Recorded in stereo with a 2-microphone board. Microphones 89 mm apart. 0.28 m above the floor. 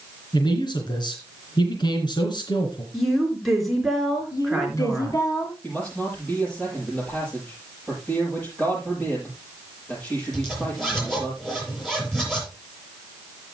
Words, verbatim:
In the use of this, he became so skillful. "You busy bell!" You cried busy Nora. Bell. "You must not be a second in the passage, for fear which God forbid, that she should be frightened above."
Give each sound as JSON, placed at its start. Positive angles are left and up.
{"t": 0.3, "sound": "a man speaking", "side_deg": 60, "distance_m": 3.5}
{"t": 2.9, "sound": "a woman speaking", "side_deg": 0, "distance_m": 4.0}
{"t": 4.3, "sound": "a woman speaking", "side_deg": 40, "distance_m": 2.5}
{"t": 5.6, "sound": "a man speaking", "side_deg": 20, "distance_m": 7.0}
{"t": 10.3, "sound": "a zipper", "side_deg": 5, "distance_m": 6.5}